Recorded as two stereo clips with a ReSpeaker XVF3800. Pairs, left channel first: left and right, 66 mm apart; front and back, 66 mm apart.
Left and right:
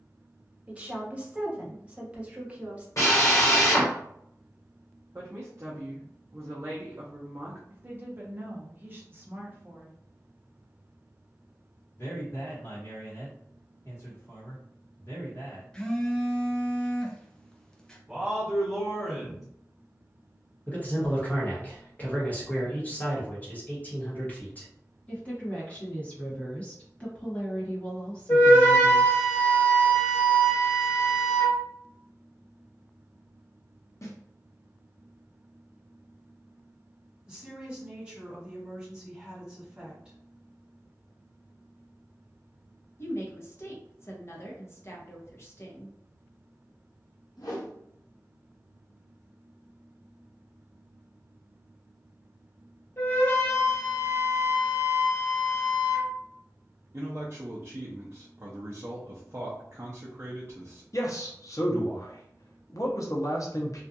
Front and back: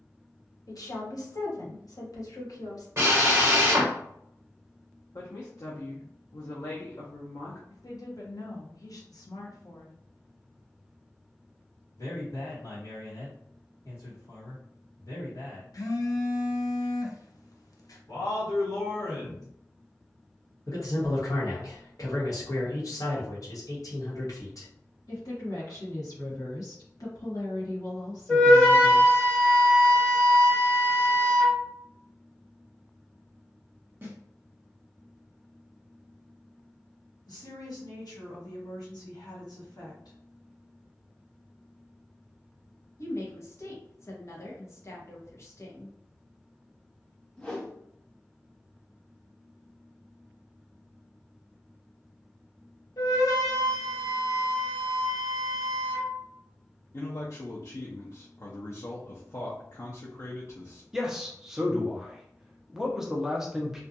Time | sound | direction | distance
0.7 | a woman speaking | 20° right | 1.0 m
3.0 | a drill | 130° left | 1.0 m
5.2 | a woman speaking | 35° right | 0.6 m
7.7 | a woman speaking | 30° right | 0.7 m
12.0 | a man speaking | 40° left | 1.0 m
15.7 | a phone buzzing | 15° left | 0.5 m
18.1 | a man speaking | 10° right | 1.5 m
20.7 | a man speaking | 25° left | 1.1 m
25.1 | a woman speaking | 20° left | 1.3 m
28.3 | a flute | 65° left | 1.0 m
34.0 | a snare drum | 125° left | 0.7 m
37.3 | a woman speaking | 15° right | 1.4 m
43.0 | a woman speaking | 40° left | 0.9 m
47.4 | a whoosh | 75° left | 0.8 m
53.0 | a flute | 30° left | 1.2 m
56.9 | a man speaking | 35° right | 0.6 m
60.9 | a man speaking | 100° left | 0.7 m